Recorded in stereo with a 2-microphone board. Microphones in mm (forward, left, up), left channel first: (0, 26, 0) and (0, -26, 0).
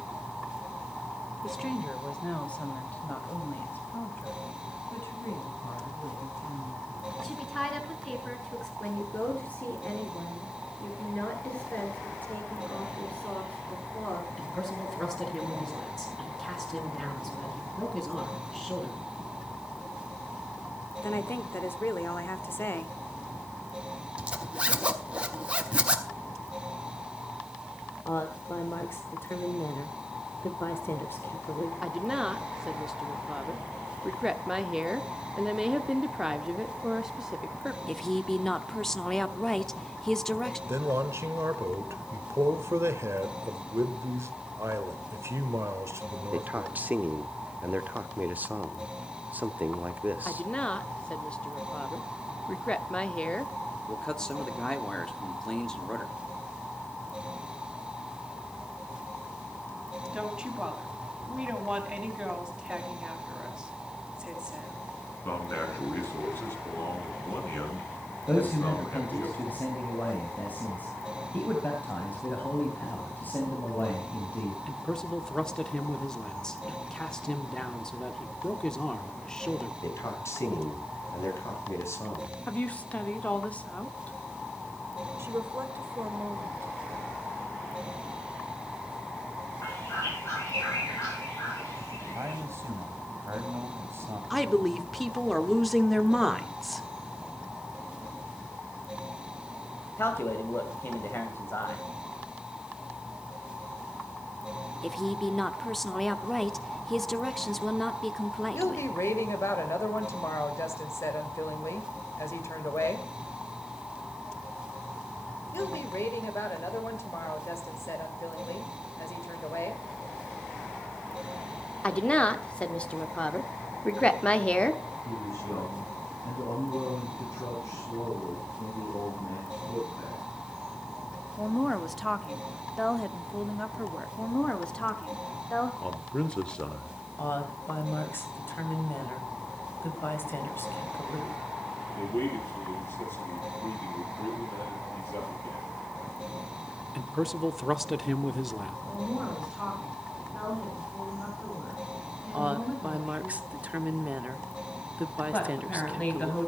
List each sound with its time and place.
1.4 s a woman speaking: centre (ahead or behind), 1.7 m; by 7.0 s 60° left (ahead or behind), 5 m
7.2 s a woman speaking: 10° left (ahead or behind), 5.5 m
8.8 s a woman speaking: 30° left (ahead or behind), 6.5 m
14.4 s a man speaking: 10° left (ahead or behind), 6 m
21.0 s a woman speaking: 50° left (ahead or behind), 1.1 m
24.2 s a zipper: 20° right (ahead or behind), 1.5 m
28.1 s a woman speaking: 55° left (ahead or behind), 1.1 m
31.8 s a woman speaking: 10° right (ahead or behind), 0.8 m
37.9 s a woman speaking: 10° left (ahead or behind), 0.8 m
40.7 s a man speaking: 60° right (ahead or behind), 1.4 m
46.3 s a man speaking: 35° right (ahead or behind), 0.9 m
50.2 s a woman speaking: 20° left (ahead or behind), 0.7 m
53.9 s a man speaking: 15° left (ahead or behind), 1.4 m
60.1 s a woman speaking: 15° right (ahead or behind), 3.5 m
65.2 s a man speaking: 45° left (ahead or behind), 5 m
68.3 s a man speaking: 40° left (ahead or behind), 2.5 m
74.7 s a man speaking: 15° left (ahead or behind), 1.2 m
79.8 s a man speaking: 65° left (ahead or behind), 3.5 m
82.5 s a woman speaking: 30° left (ahead or behind), 1.3 m
85.2 s a woman speaking: 55° right (ahead or behind), 2.5 m
89.6 s a bird: 75° left (ahead or behind), 9 m
92.1 s a man speaking: 55° right (ahead or behind), 2.5 m
94.3 s a woman speaking: centre (ahead or behind), 1.3 m
100.0 s a man speaking: 50° left (ahead or behind), 2 m
104.8 s a woman speaking: 5° left (ahead or behind), 0.8 m
108.5 s a woman speaking: 65° left (ahead or behind), 2.5 m
115.5 s a woman speaking: 60° left (ahead or behind), 2.5 m
121.8 s a woman speaking: 25° left (ahead or behind), 1.3 m
125.0 s a man speaking: 65° left (ahead or behind), 4.5 m
131.4 s a woman speaking: centre (ahead or behind), 0.7 m
134.2 s a woman speaking: 20° left (ahead or behind), 1.0 m
135.8 s a man speaking: 20° left (ahead or behind), 1.1 m
137.2 s a woman speaking: 45° left (ahead or behind), 2.5 m
142.0 s a man speaking: 50° left (ahead or behind), 9.5 m
146.9 s a man speaking: 5° right (ahead or behind), 0.7 m
148.9 s a woman speaking: centre (ahead or behind), 5.5 m
152.3 s a woman speaking: 30° right (ahead or behind), 0.8 m
155.3 s a woman speaking: 25° left (ahead or behind), 4 m